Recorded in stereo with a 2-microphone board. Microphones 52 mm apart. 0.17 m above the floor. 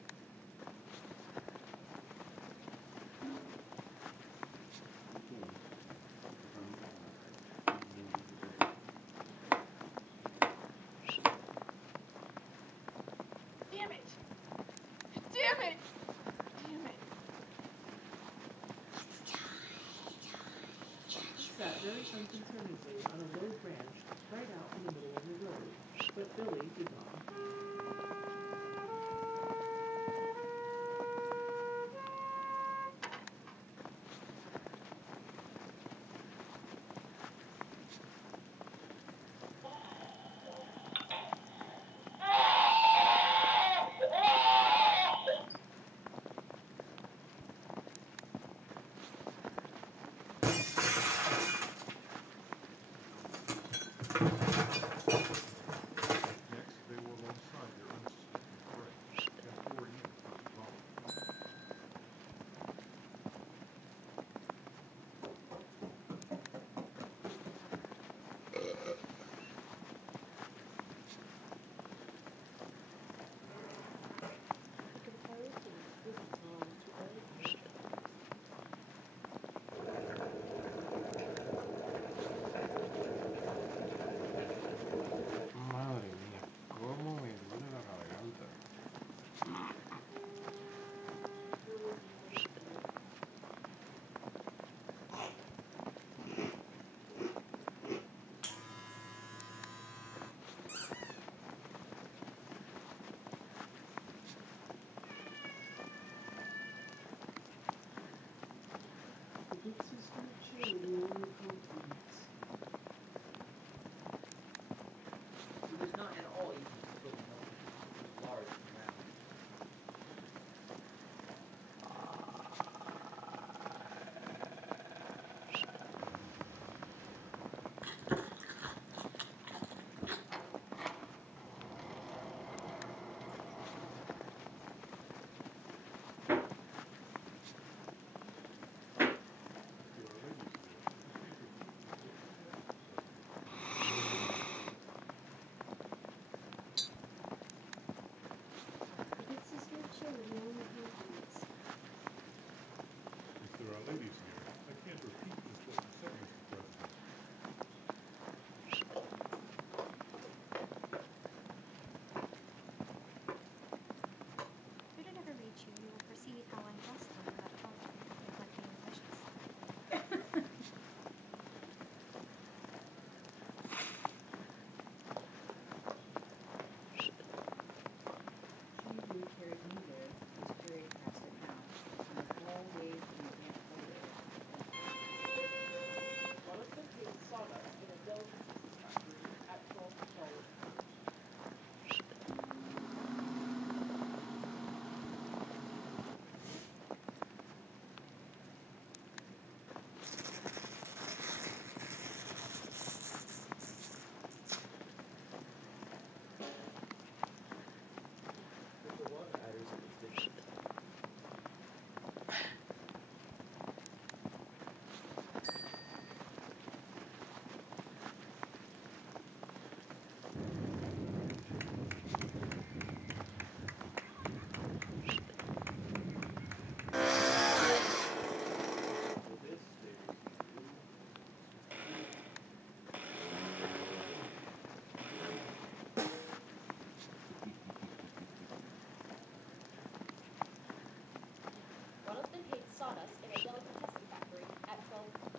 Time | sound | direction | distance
3.2 | hammering | 40° left (ahead or behind) | 5.5 m
5.0 | a man speaking | 50° left (ahead or behind) | 2 m
7.7 | chopping | 35° right (ahead or behind) | 0.5 m
13.7 | a shout | 15° left (ahead or behind) | 1.3 m
18.9 | whispering | 25° right (ahead or behind) | 4 m
21.4 | a woman speaking | 55° right (ahead or behind) | 3 m
27.3 | a flute | 25° right (ahead or behind) | 1.7 m
33.0 | dishes clattering | centre (ahead or behind) | 1.8 m
39.6 | a baby crying | 30° right (ahead or behind) | 2.5 m
45.5 | a squeak | 45° left (ahead or behind) | 0.9 m
50.4 | breaking glass | 70° right (ahead or behind) | 3 m
56.5 | a man speaking | centre (ahead or behind) | 2 m
61.1 | a bell | 30° left (ahead or behind) | 6.5 m
65.2 | running footsteps | 50° right (ahead or behind) | 4 m
68.5 | a bird | 15° left (ahead or behind) | 0.7 m
73.4 | a drawer | 35° left (ahead or behind) | 4.5 m
74.9 | a woman speaking | 45° right (ahead or behind) | 3.5 m
79.7 | boiling | 55° left (ahead or behind) | 4.5 m
85.5 | a cough | 30° left (ahead or behind) | 1.3 m
90.1 | a flute | 20° right (ahead or behind) | 1.5 m
91.7 | a woman speaking | 40° right (ahead or behind) | 4 m
95.1 | chewing | 60° left (ahead or behind) | 6 m
98.4 | a buzzer | 15° left (ahead or behind) | 2.5 m
100.7 | a squeak | 35° left (ahead or behind) | 3 m
105.0 | a cat meowing | 40° left (ahead or behind) | 3 m
109.5 | a woman speaking | 45° left (ahead or behind) | 5.5 m
115.7 | a man speaking | 30° right (ahead or behind) | 3.5 m
121.8 | a rattle | 75° right (ahead or behind) | 3.5 m
126.0 | an explosion | 55° right (ahead or behind) | 4 m
127.8 | chewing | 40° right (ahead or behind) | 2.5 m
130.3 | a sliding door | centre (ahead or behind) | 1.2 m
136.3 | hammering | 50° right (ahead or behind) | 1.8 m
139.8 | a man speaking | 20° left (ahead or behind) | 3 m
143.5 | snoring | 20° left (ahead or behind) | 1.1 m
146.8 | tapping | 5° right (ahead or behind) | 0.8 m
149.2 | a woman speaking | 5° left (ahead or behind) | 5.5 m
153.4 | a man speaking | 45° right (ahead or behind) | 2.5 m
158.9 | running footsteps | 25° left (ahead or behind) | 8 m
160.9 | chopping | 55° left (ahead or behind) | 8 m
165.0 | a woman speaking | 5° left (ahead or behind) | 1.0 m
169.9 | a giggle | 35° left (ahead or behind) | 1.4 m
173.6 | a whoosh | 35° left (ahead or behind) | 1.3 m
175.1 | running footsteps | 50° right (ahead or behind) | 1.0 m
178.7 | a woman speaking | 45° left (ahead or behind) | 3.5 m
184.7 | a violin | 25° left (ahead or behind) | 1.1 m
186.4 | a woman speaking | 40° right (ahead or behind) | 4 m
192.2 | a microwave | 5° left (ahead or behind) | 0.8 m
196.3 | a whoosh | 35° left (ahead or behind) | 6.5 m
200.0 | tearing paper | 55° right (ahead or behind) | 1.3 m
206.4 | a snare drum | 40° left (ahead or behind) | 5.5 m
208.8 | a man speaking | 15° right (ahead or behind) | 4.5 m
212.3 | a gasp | 40° right (ahead or behind) | 2.5 m
215.4 | a bell | 30° left (ahead or behind) | 8.5 m
220.3 | a bell | 45° right (ahead or behind) | 0.7 m
226.9 | a drill | 5° right (ahead or behind) | 2.5 m
229.2 | a man speaking | 35° left (ahead or behind) | 7 m
231.7 | a blender | 30° right (ahead or behind) | 1.0 m
236.0 | a snare drum | 60° right (ahead or behind) | 1.6 m
237.3 | laughter | 70° right (ahead or behind) | 5 m
242.1 | a woman speaking | 30° right (ahead or behind) | 3.5 m